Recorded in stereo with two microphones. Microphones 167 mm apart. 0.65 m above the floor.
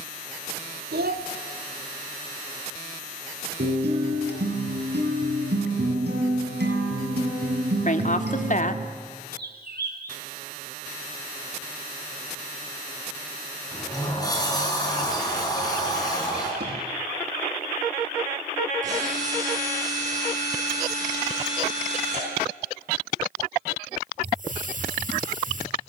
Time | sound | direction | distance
0.9 | a child speaking | 70° right (ahead or behind) | 1.6 m
3.6 | a guitar | 85° right | 7 m
7.8 | a woman speaking | 50° left (ahead or behind) | 1.3 m
9.3 | a bird | 70° right (ahead or behind) | 2 m
13.7 | a sliding door | 25° left (ahead or behind) | 5.5 m
16.6 | a drawer | 75° right (ahead or behind) | 7.5 m
18.8 | a drill | 50° right (ahead or behind) | 9 m
24.2 | a hiss | 55° right (ahead or behind) | 1.2 m